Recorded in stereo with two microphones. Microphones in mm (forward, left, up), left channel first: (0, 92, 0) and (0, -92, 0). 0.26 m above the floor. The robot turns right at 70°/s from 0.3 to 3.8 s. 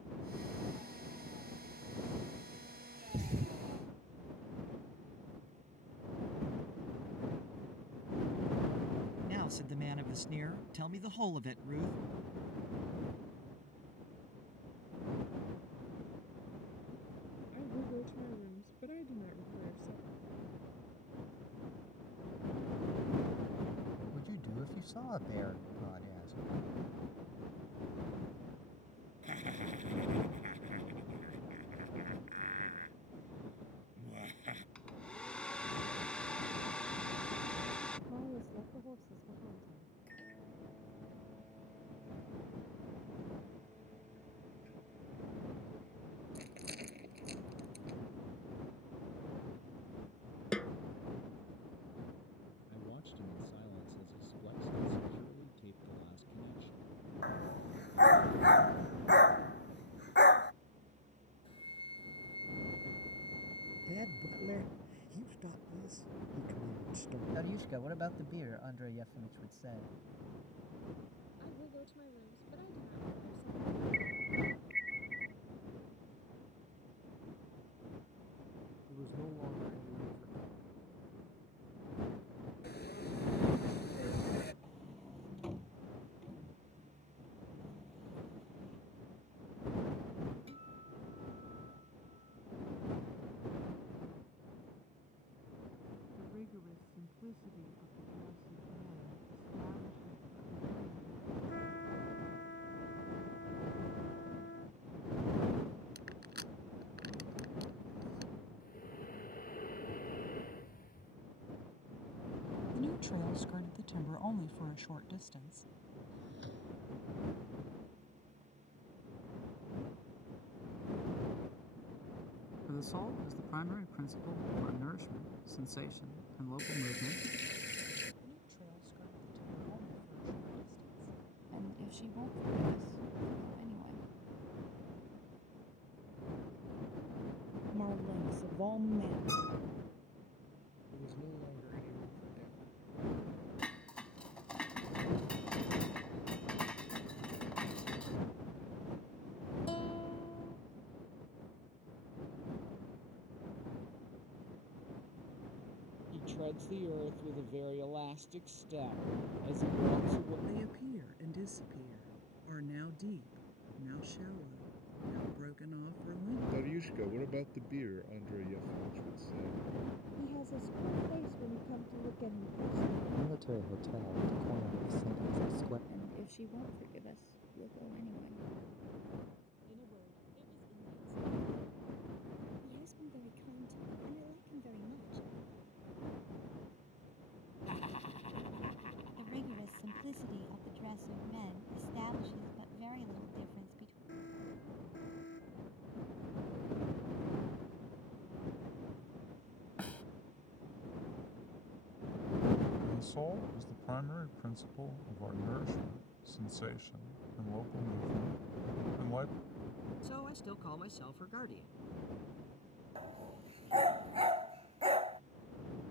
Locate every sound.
3.1 s a thud: 145° right; by 3.6 s 115° right
9.3 s a man speaking: 55° right (ahead or behind)
17.5 s a woman speaking: 45° left (ahead or behind)
24.0 s a man speaking: 20° left (ahead or behind)
29.2 s laughter: 45° right (ahead or behind)
34.8 s a hair dryer: 5° left (ahead or behind)
38.1 s a woman speaking: 20° right (ahead or behind)
40.1 s a microwave: 5° left (ahead or behind)
46.4 s a rattle: 60° right (ahead or behind)
50.5 s a snare drum: 5° left (ahead or behind)
52.7 s a man speaking: 80° left
57.2 s a dog barking: 70° left (ahead or behind)
61.5 s a flute: 30° left (ahead or behind)
63.9 s a man speaking: 45° right (ahead or behind)
67.3 s a man speaking: 20° right (ahead or behind)
71.4 s a woman speaking: 70° left (ahead or behind)
73.9 s an alarm: 65° right (ahead or behind)
78.9 s a man speaking: 10° right (ahead or behind)
82.6 s frying: 60° left (ahead or behind)
84.6 s a sliding door: centre (ahead or behind)
90.5 s a guitar: 30° right (ahead or behind)
96.2 s a woman speaking: 5° right (ahead or behind)
101.5 s a trumpet: 80° left
106.0 s crushing: 65° right (ahead or behind)
108.6 s breathing: 50° left (ahead or behind)
112.8 s a woman speaking: 30° left (ahead or behind)
116.1 s a drawer: 85° right
122.7 s a man speaking: 15° left (ahead or behind)
126.6 s a running tap: 80° left
128.2 s a woman speaking: 25° right (ahead or behind)
131.5 s a woman speaking: 40° right (ahead or behind)
137.7 s a woman speaking: 40° right (ahead or behind)
139.3 s a violin: 15° left (ahead or behind)
140.9 s a man speaking: 60° left (ahead or behind)
143.6 s dishes clattering: 5° left (ahead or behind)
149.7 s a guitar: 30° left (ahead or behind)
156.1 s a woman speaking: 35° right (ahead or behind)
160.5 s a woman speaking: 60° right (ahead or behind)
166.5 s a man speaking: 50° right (ahead or behind)
170.2 s a woman speaking: 55° left (ahead or behind)
173.2 s a man speaking: 20° right (ahead or behind)
175.9 s a woman speaking: 40° left (ahead or behind)
179.7 s a woman speaking: 35° right (ahead or behind)
182.6 s a woman speaking: 60° right (ahead or behind)
187.7 s laughter: 40° left (ahead or behind)
189.2 s a woman speaking: 35° right (ahead or behind)
194.1 s an alarm: 85° left
199.8 s a snare drum: 10° left (ahead or behind)
202.8 s a man speaking: 20° left (ahead or behind)
210.0 s a man speaking: 30° left (ahead or behind)
212.9 s a dog barking: 35° right (ahead or behind)